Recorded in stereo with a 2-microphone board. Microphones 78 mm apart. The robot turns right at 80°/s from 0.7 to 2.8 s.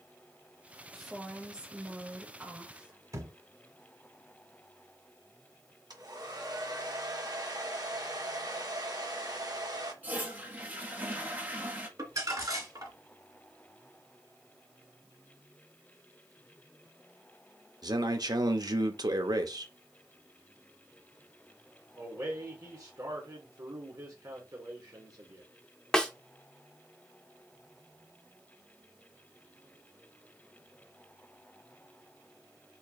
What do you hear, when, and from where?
0.9 s a woman speaking: 5° left (ahead or behind), 1.0 m; by 3.0 s 15° right (ahead or behind), 1.0 m
3.1 s a thud: 45° right (ahead or behind), 0.8 m
5.9 s a hair dryer: 60° right (ahead or behind), 1.5 m
10.0 s a toilet flushing: 20° right (ahead or behind), 1.1 m
12.0 s crumpling: 50° right (ahead or behind), 2 m
17.8 s a man speaking: 60° right (ahead or behind), 0.7 m
22.0 s a man speaking: 45° right (ahead or behind), 1.3 m
25.9 s a snare drum: 10° left (ahead or behind), 0.7 m